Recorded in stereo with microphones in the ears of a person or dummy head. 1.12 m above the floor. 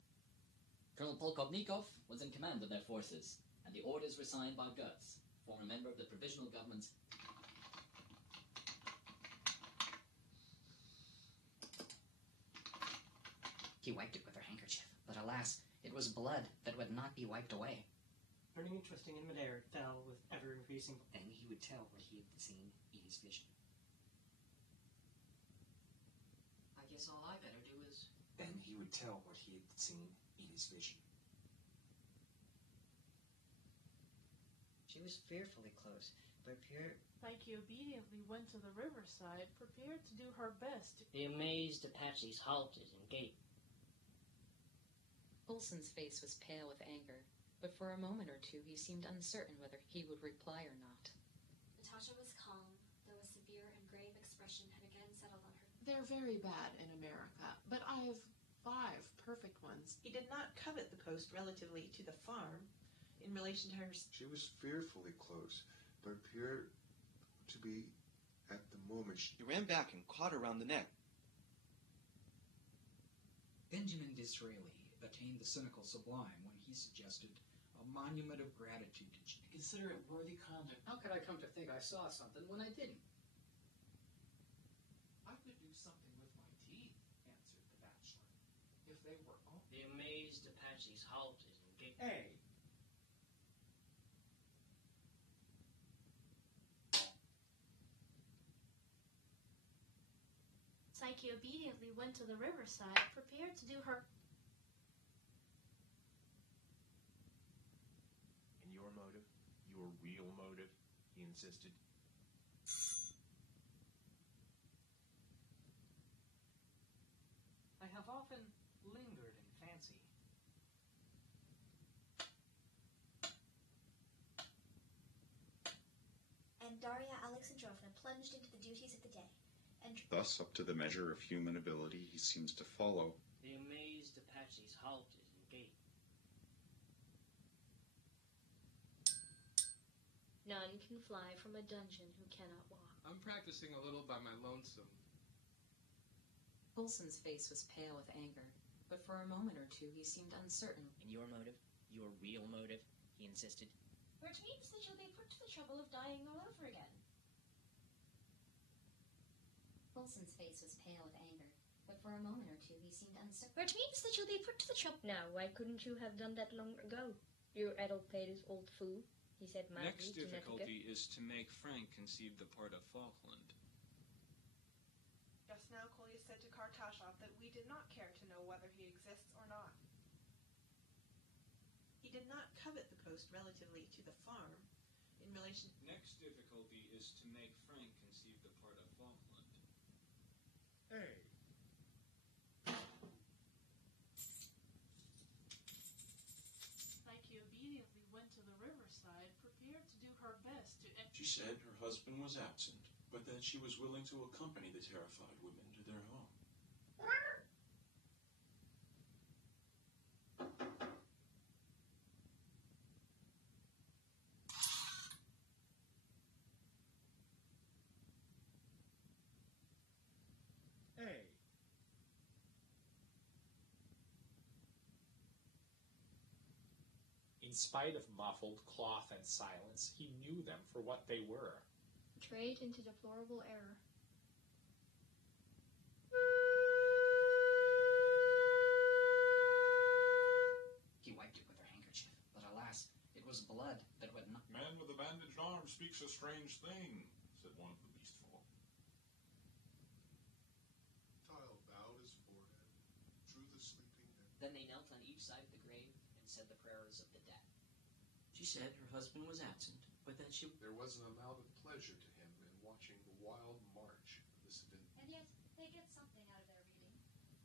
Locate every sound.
1.0 s a man speaking: 20° right (ahead or behind), 0.7 m; by 6.9 s 45° left (ahead or behind), 3.5 m
7.1 s typing on a keyboard: 10° left (ahead or behind), 0.8 m
13.8 s a man speaking: 5° right (ahead or behind), 1.0 m
18.6 s a man speaking: 20° left (ahead or behind), 2 m
21.1 s a man speaking: 35° right (ahead or behind), 1.1 m
26.8 s a woman speaking: 75° left (ahead or behind), 3 m
28.4 s a man speaking: 20° left (ahead or behind), 1.8 m
34.9 s a man speaking: 30° left (ahead or behind), 1.0 m
37.2 s a woman speaking: 10° left (ahead or behind), 0.7 m
41.1 s a man speaking: 35° left (ahead or behind), 0.8 m
45.5 s a woman speaking: 5° left (ahead or behind), 0.8 m
51.8 s a woman speaking: 45° left (ahead or behind), 4 m
55.8 s a woman speaking: 65° left (ahead or behind), 0.9 m
60.0 s a woman speaking: 5° left (ahead or behind), 1.5 m
64.1 s a man speaking: 15° left (ahead or behind), 0.9 m
69.4 s a man speaking: 35° right (ahead or behind), 0.5 m
73.7 s a man speaking: 75° left (ahead or behind), 1.7 m
79.4 s a woman speaking: 50° left (ahead or behind), 2 m
80.9 s a man speaking: 50° left (ahead or behind), 2.5 m
85.2 s a woman speaking: 30° left (ahead or behind), 2.0 m
89.7 s a man speaking: 45° left (ahead or behind), 4 m
92.0 s a man speaking: 40° left (ahead or behind), 2.5 m
96.9 s a snare drum: 65° left (ahead or behind), 2.0 m
101.0 s a woman speaking: 65° right (ahead or behind), 1.1 m
103.0 s a clap: 5° left (ahead or behind), 0.6 m
108.6 s a man speaking: 5° left (ahead or behind), 0.9 m
112.7 s a doorbell: 15° left (ahead or behind), 0.8 m
117.8 s a man speaking: 10° left (ahead or behind), 1.5 m
122.2 s a clunk: 10° left (ahead or behind), 1.0 m
126.6 s a woman speaking: 15° left (ahead or behind), 1.6 m
130.1 s a man speaking: 50° left (ahead or behind), 0.5 m
133.4 s a man speaking: 50° right (ahead or behind), 1.1 m
139.1 s a bell: 45° right (ahead or behind), 0.8 m
140.4 s a woman speaking: 5° right (ahead or behind), 1.0 m
143.0 s a man speaking: 60° left (ahead or behind), 0.7 m
146.8 s a woman speaking: 70° left (ahead or behind), 1.1 m
151.0 s a man speaking: 45° right (ahead or behind), 0.5 m
154.2 s a woman speaking: 25° left (ahead or behind), 2 m
159.9 s a woman speaking: 35° left (ahead or behind), 1.6 m
163.6 s a woman speaking: 40° right (ahead or behind), 0.6 m
165.0 s a woman speaking: 5° left (ahead or behind), 0.9 m
169.8 s a man speaking: 60° left (ahead or behind), 0.5 m
175.5 s a woman speaking: 5° left (ahead or behind), 1.6 m
182.0 s a woman speaking: 80° left, 2 m
185.8 s a man speaking: 50° left (ahead or behind), 3.5 m
190.9 s a man speaking: 60° left (ahead or behind), 0.5 m
192.7 s a sliding door: 30° right (ahead or behind), 0.7 m
194.2 s a dropped coin: 65° left (ahead or behind), 1.2 m
197.1 s a woman speaking: 80° left, 2.0 m
201.1 s a man speaking: 55° left (ahead or behind), 3.5 m
207.0 s a cat meowing: 75° right (ahead or behind), 1.0 m
210.4 s knocking: 40° left (ahead or behind), 2.5 m
214.5 s a camera shutter: 15° right (ahead or behind), 0.7 m
221.0 s a man speaking: 5° left (ahead or behind), 0.6 m
227.4 s a man speaking: 15° right (ahead or behind), 0.7 m
232.2 s a woman speaking: 85° left, 2.5 m
236.1 s a flute: 70° left (ahead or behind), 2.5 m
241.0 s a man speaking: 30° left (ahead or behind), 1.6 m
244.5 s a man speaking: 40° left (ahead or behind), 1.3 m
251.2 s a man speaking: 70° left (ahead or behind), 2.5 m
254.4 s a man speaking: 40° left (ahead or behind), 1.4 m
258.4 s a man speaking: 60° right (ahead or behind), 1.2 m
260.6 s a man speaking: 25° left (ahead or behind), 1.8 m
264.9 s a woman speaking: 35° left (ahead or behind), 3 m